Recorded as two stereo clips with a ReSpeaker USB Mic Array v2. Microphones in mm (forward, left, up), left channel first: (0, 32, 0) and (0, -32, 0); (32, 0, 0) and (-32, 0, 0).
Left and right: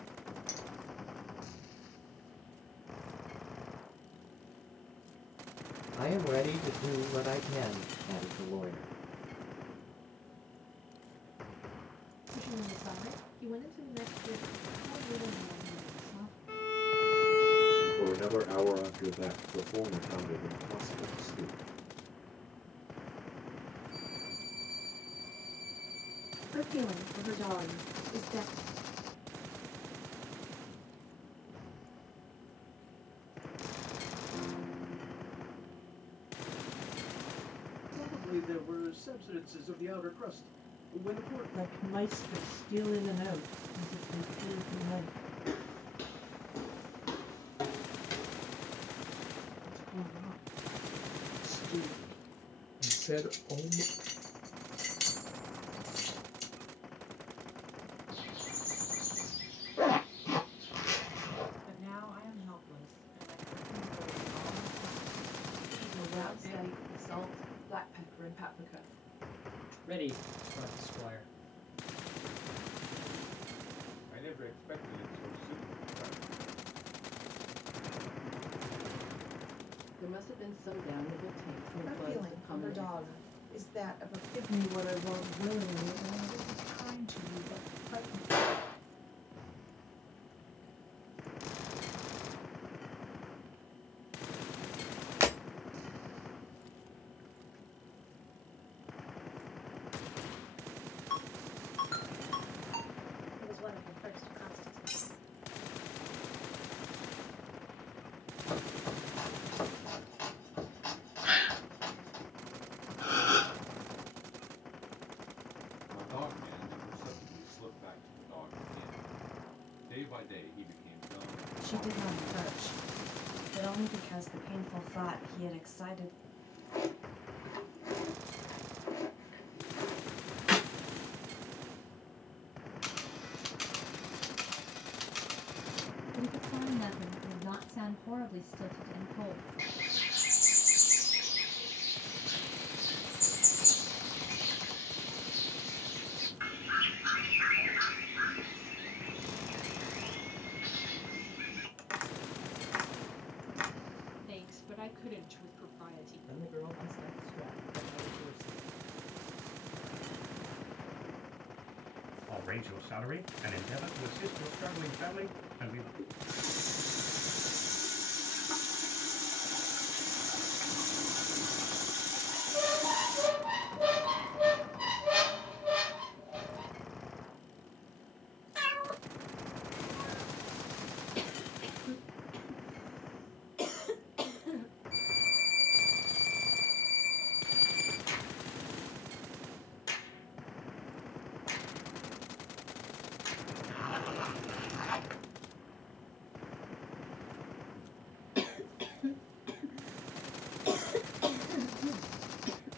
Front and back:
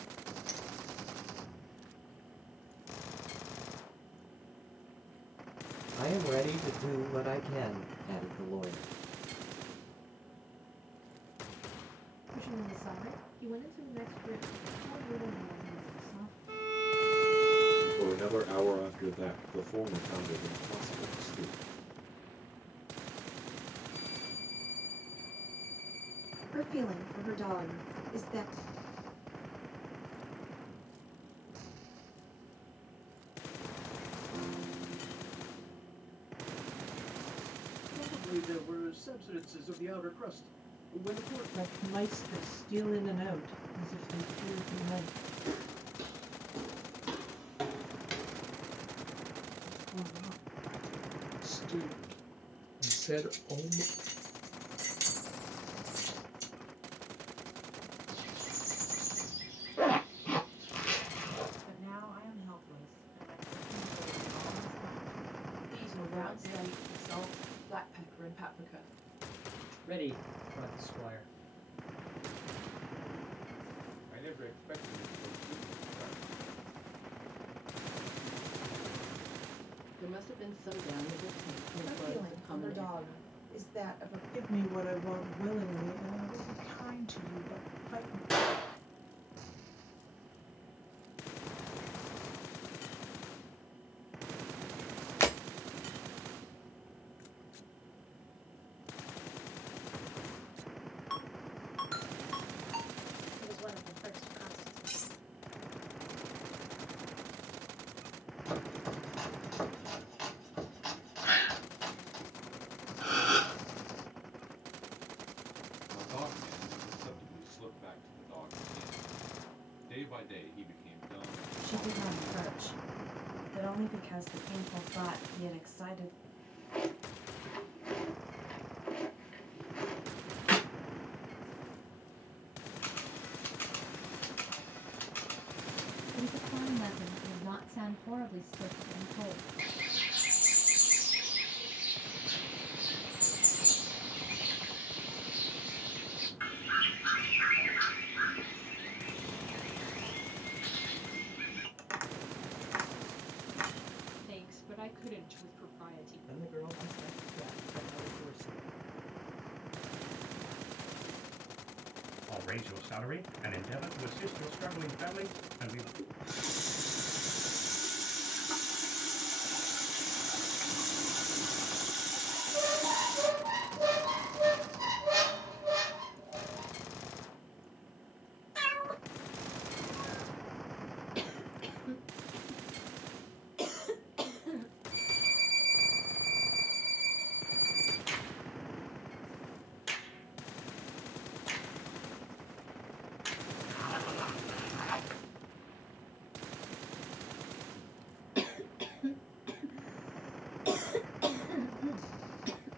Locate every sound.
0.5 s a finger snap: 85° left, 2 m
6.0 s a man speaking: 60° left, 1.3 m
12.3 s a woman speaking: 145° right, 2.5 m
16.5 s a violin: 165° left, 1.3 m
17.8 s a man speaking: 100° left, 1.4 m
23.9 s a violin: 10° right, 1.3 m
26.5 s a woman speaking: 60° right, 1.5 m
34.3 s a guitar: 165° left, 1.0 m
38.0 s a man speaking: 135° right, 1.3 m
41.5 s a woman speaking: 75° left, 2.5 m
45.5 s footsteps: 160° left, 1.7 m; by 48.4 s 80° left, 1.8 m
49.6 s a man speaking: 145° right, 1.7 m
51.4 s a woman speaking: 90° left, 1.7 m
52.8 s keys jangling: 175° left, 1.8 m
58.1 s a bird: 145° left, 2 m
59.8 s a zipper: 65° left, 1.0 m
61.7 s a woman speaking: 170° right, 2 m
65.7 s a woman speaking: 95° left, 2.0 m
69.9 s a man speaking: 165° left, 1.9 m
74.1 s a man speaking: 130° left, 2.5 m
80.0 s a woman speaking: 105° left, 1.7 m
81.9 s a woman speaking: 175° right, 2 m
84.3 s a woman speaking: 70° left, 2 m
88.3 s a gunshot: 75° left, 1.0 m
95.2 s breaking glass: 50° right, 0.9 m
101.1 s a ringtone: 80° left, 1.0 m
103.4 s a woman speaking: 105° left, 1.2 m
104.9 s cutlery clinking: 45° left, 0.7 m
108.5 s chopping: 90° left, 2.0 m
111.2 s a gasp: 25° right, 0.6 m
113.0 s a gasp: 90° left, 1.9 m
115.9 s a man speaking: 75° left, 1.8 m
121.6 s a woman speaking: 155° left, 1.5 m
126.2 s a drawer: 75° left, 0.6 m
130.5 s a clap: 30° right, 0.9 m
132.8 s a camera shutter: 10° right, 0.6 m
136.2 s a woman speaking: 140° left, 2.5 m
139.6 s a bird: 120° left, 0.9 m
146.4 s a bird: 55° right, 0.8 m
151.8 s tapping: 145° right, 0.5 m
154.3 s a woman speaking: 155° right, 1.1 m
156.3 s a man speaking: 85° left, 1.5 m
162.3 s a man speaking: 60° right, 1.5 m
166.0 s a running tap: 100° right, 1.3 m
172.3 s a squeak: 160° right, 0.7 m
178.6 s a cat meowing: 50° right, 0.8 m
181.2 s a cough: 125° left, 1.1 m
184.9 s a violin: 135° left, 2.0 m
188.1 s a crack: 90° left, 0.8 m
193.7 s a zipper: 40° left, 0.5 m
198.3 s a cough: 135° right, 1.9 m